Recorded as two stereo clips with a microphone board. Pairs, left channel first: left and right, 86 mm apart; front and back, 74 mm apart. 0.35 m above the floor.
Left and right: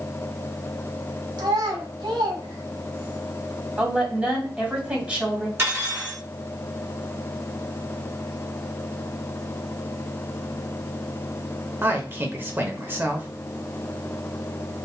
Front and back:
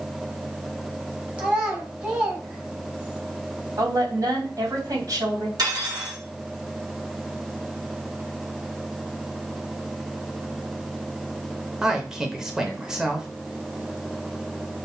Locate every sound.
1.4 s a child speaking: 105° right, 2 m
3.8 s a woman speaking: 160° right, 2.5 m
5.6 s cutlery clinking: 150° right, 2.5 m
11.8 s a man speaking: 110° right, 0.9 m